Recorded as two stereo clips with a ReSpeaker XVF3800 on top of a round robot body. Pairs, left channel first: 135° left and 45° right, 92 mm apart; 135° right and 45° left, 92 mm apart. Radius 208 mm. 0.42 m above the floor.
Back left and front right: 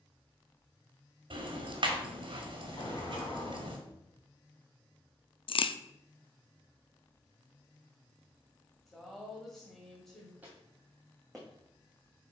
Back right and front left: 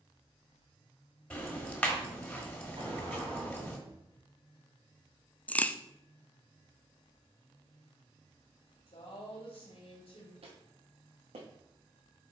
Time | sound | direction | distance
1.3 | ticking | 60° right | 1.8 m
2.8 | an explosion | 90° left | 2 m
5.5 | a crack | 150° left | 0.5 m
8.9 | a woman speaking | 150° right | 1.7 m
10.4 | footsteps | 30° left | 1.0 m